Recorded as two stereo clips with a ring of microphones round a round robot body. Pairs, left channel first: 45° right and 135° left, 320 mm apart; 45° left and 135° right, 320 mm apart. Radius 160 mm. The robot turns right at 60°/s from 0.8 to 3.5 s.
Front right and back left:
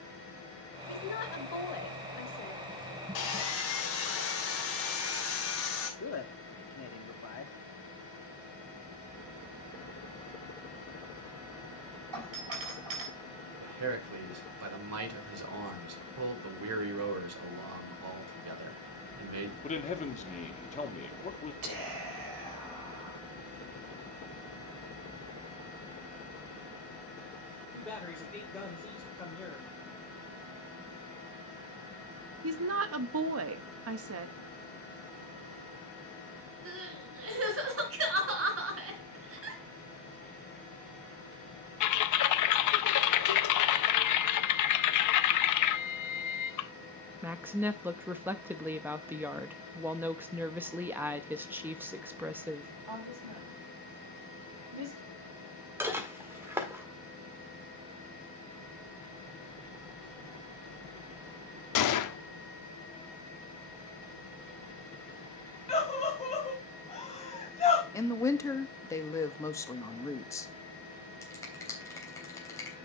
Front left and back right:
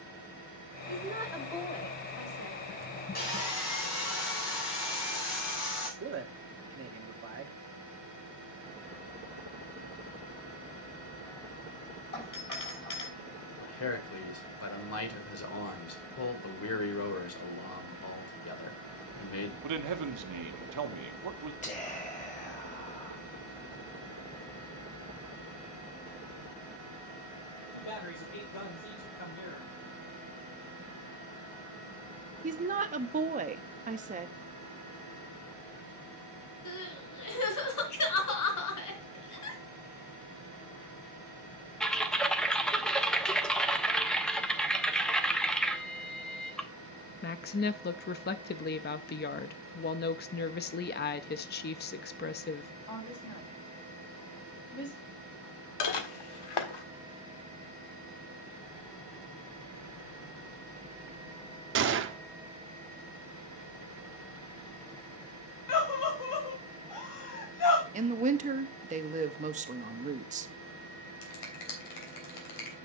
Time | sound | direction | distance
0.9 | a woman speaking | 75° right | 3 m
3.1 | sawing | 20° right | 3 m
6.0 | a man speaking | 85° right | 1.8 m
12.1 | a doorbell | 105° left | 6.5 m
13.6 | a man speaking | 90° left | 2.5 m
19.6 | a man speaking | 110° right | 1.4 m
21.6 | whispering | 115° left | 4 m
27.7 | a man speaking | 40° left | 3 m
32.4 | a woman speaking | 165° left | 0.8 m
36.6 | crying | 85° left | 3 m
41.8 | typing on a keyboard | 40° right | 0.9 m
47.2 | a woman speaking | 55° left | 0.6 m
52.9 | a woman speaking | 105° left | 3.5 m
55.8 | dishes clattering | 50° left | 1.5 m
61.8 | a gunshot | 80° right | 1.0 m
65.7 | a scream | 25° left | 1.6 m
67.9 | a woman speaking | 115° right | 0.9 m
71.2 | a finger snap | 35° left | 3 m